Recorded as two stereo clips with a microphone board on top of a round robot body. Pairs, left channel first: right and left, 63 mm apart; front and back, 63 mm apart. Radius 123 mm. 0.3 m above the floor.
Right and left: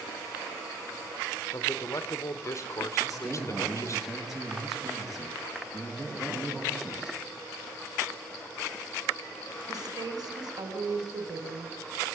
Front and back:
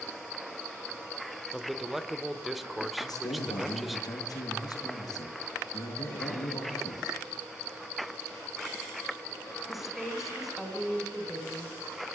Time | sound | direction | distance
1.5 | a man speaking | 95° right | 1.6 m
3.0 | a man speaking | straight ahead | 6 m
9.7 | a woman speaking | 95° left | 3.5 m